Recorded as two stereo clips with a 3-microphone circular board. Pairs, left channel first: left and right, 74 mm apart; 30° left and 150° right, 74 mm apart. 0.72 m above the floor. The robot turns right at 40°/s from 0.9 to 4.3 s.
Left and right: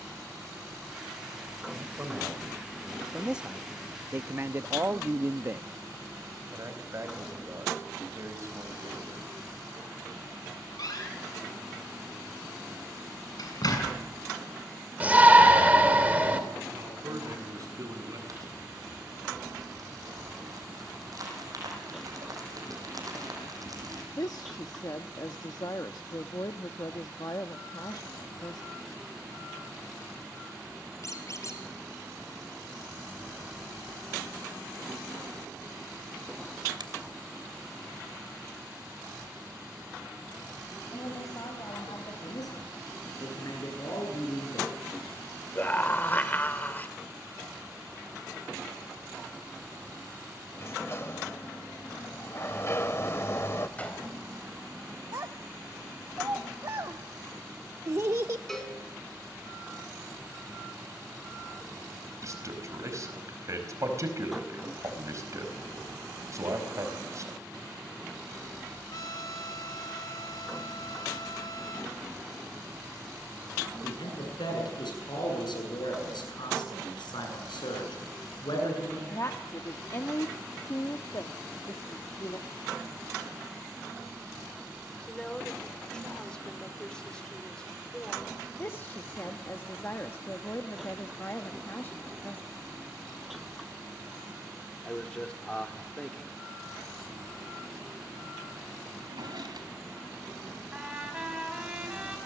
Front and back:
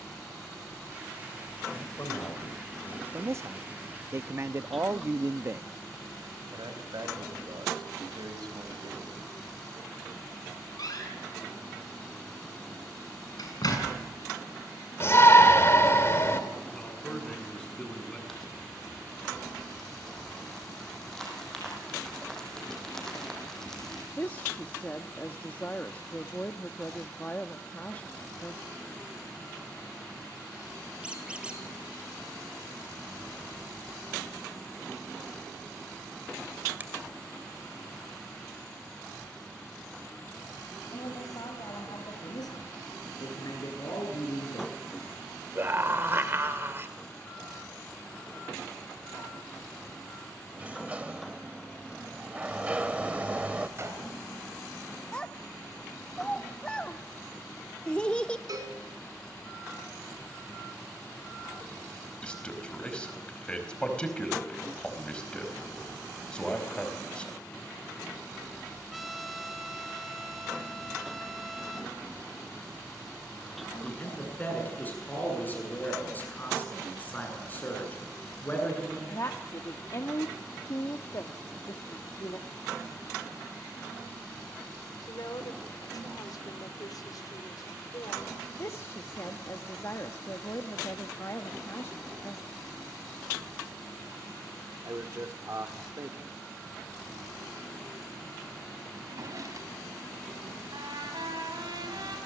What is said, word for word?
For now, For mishap, they commanded all Union Bay. that that was a lot. A very small area. Uh, third name was Billy West. This she said as desirous to avoid her brother's violent passions against her. For mishap, they commanded all Union Bay. Mister Jurassic hates particularly Miss Devlin, so I'm having some. The empathetic was always aware of his constant and silent search, whether he... Perhaps it is Henry's peculiar trait to whisper to the cat. To know that the husband of your sister was dead. This she said as desirous to avoid her brother's violent passions against her. I was just, uh, thinking.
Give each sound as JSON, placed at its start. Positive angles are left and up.
{"t": 1.7, "sound": "a man speaking", "azimuth_deg": -35, "distance_m": 3.0}
{"t": 3.1, "sound": "a man speaking", "azimuth_deg": -170, "distance_m": 0.5}
{"t": 6.5, "sound": "a man speaking", "azimuth_deg": -140, "distance_m": 4.0}
{"t": 10.8, "sound": "a door slam", "azimuth_deg": 60, "distance_m": 6.5}
{"t": 15.0, "sound": "a shout", "azimuth_deg": -20, "distance_m": 3.0}
{"t": 16.7, "sound": "a man speaking", "azimuth_deg": -45, "distance_m": 8.0}
{"t": 18.3, "sound": "crumpling", "azimuth_deg": -55, "distance_m": 7.0}
{"t": 24.2, "sound": "a woman speaking", "azimuth_deg": 90, "distance_m": 0.7}
{"t": 31.0, "sound": "a squeak", "azimuth_deg": 135, "distance_m": 2.0}
{"t": 36.8, "sound": "a finger snap", "azimuth_deg": -85, "distance_m": 2.5}
{"t": 40.9, "sound": "a woman speaking", "azimuth_deg": 55, "distance_m": 5.0}
{"t": 42.2, "sound": "a man speaking", "azimuth_deg": 60, "distance_m": 7.0}
{"t": 45.5, "sound": "a scream", "azimuth_deg": 155, "distance_m": 2.5}
{"t": 50.5, "sound": "a sliding door", "azimuth_deg": 140, "distance_m": 0.9}
{"t": 53.8, "sound": "a gunshot", "azimuth_deg": 160, "distance_m": 4.0}
{"t": 55.1, "sound": "a child speaking", "azimuth_deg": -45, "distance_m": 0.7}
{"t": 58.5, "sound": "a cowbell", "azimuth_deg": 175, "distance_m": 5.0}
{"t": 62.2, "sound": "a man speaking", "azimuth_deg": -45, "distance_m": 5.0}
{"t": 68.9, "sound": "a trumpet", "azimuth_deg": 120, "distance_m": 2.5}
{"t": 73.8, "sound": "a man speaking", "azimuth_deg": 95, "distance_m": 8.5}
{"t": 79.1, "sound": "a woman speaking", "azimuth_deg": 60, "distance_m": 1.2}
{"t": 85.0, "sound": "a woman speaking", "azimuth_deg": 10, "distance_m": 3.0}
{"t": 88.6, "sound": "a woman speaking", "azimuth_deg": 50, "distance_m": 1.0}
{"t": 94.8, "sound": "a man speaking", "azimuth_deg": 165, "distance_m": 1.6}
{"t": 99.0, "sound": "a drawer", "azimuth_deg": -110, "distance_m": 3.0}
{"t": 100.7, "sound": "a trumpet", "azimuth_deg": -165, "distance_m": 4.5}